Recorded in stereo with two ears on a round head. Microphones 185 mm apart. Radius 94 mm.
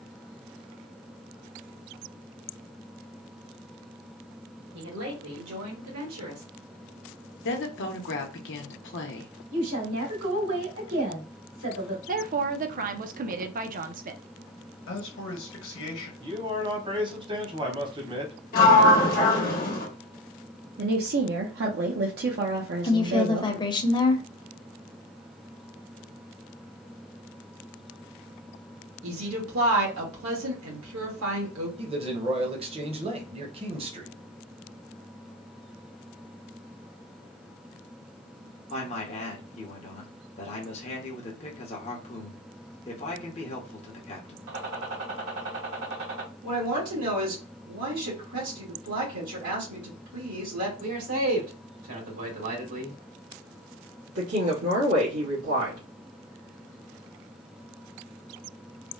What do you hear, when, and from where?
4.7 s a woman speaking: 60° right (ahead or behind), 1.2 m; by 6.5 s 80° right, 1.9 m
7.5 s a woman speaking: 65° left (ahead or behind), 0.8 m
9.5 s a woman speaking: 85° right, 1.8 m
12.1 s a woman speaking: 40° right (ahead or behind), 0.6 m
14.9 s a man speaking: 70° left (ahead or behind), 1.0 m
16.2 s a man speaking: 25° right (ahead or behind), 1.0 m
18.5 s a sliding door: 45° left (ahead or behind), 1.1 m
20.8 s a woman speaking: 50° right (ahead or behind), 0.6 m
22.8 s a woman speaking: 20° left (ahead or behind), 0.8 m
29.0 s a woman speaking: 75° right (ahead or behind), 1.5 m
31.8 s a man speaking: 30° right (ahead or behind), 0.8 m
38.7 s a man speaking: 30° left (ahead or behind), 0.8 m
44.5 s a gunshot: 65° right (ahead or behind), 1.3 m
46.4 s a man speaking: 80° right, 1.5 m
50.8 s a man speaking: 80° right, 1.8 m
54.1 s a woman speaking: 80° right, 1.5 m